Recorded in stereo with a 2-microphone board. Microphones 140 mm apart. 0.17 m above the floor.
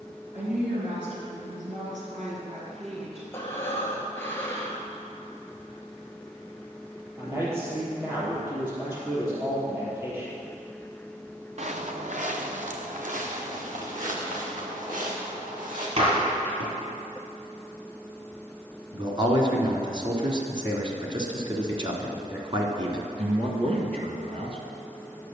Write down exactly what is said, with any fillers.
I knew your master was not assigned that page. A night's sleep now would do as much good as all meditation. You will always remember that soldiers and sailors are just as good as each other. They're quite even. In what way, Master?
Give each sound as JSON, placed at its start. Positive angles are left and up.
{"t": 0.3, "sound": "a woman speaking", "side_deg": -55, "distance_m": 2.5}
{"t": 3.3, "sound": "breathing", "side_deg": 20, "distance_m": 1.4}
{"t": 7.2, "sound": "a man speaking", "side_deg": -15, "distance_m": 4.0}
{"t": 11.6, "sound": "footsteps", "side_deg": -55, "distance_m": 1.1}
{"t": 16.0, "sound": "a door slam", "side_deg": -50, "distance_m": 3.5}
{"t": 18.9, "sound": "a man speaking", "side_deg": -35, "distance_m": 1.6}
{"t": 23.2, "sound": "a man speaking", "side_deg": -45, "distance_m": 1.8}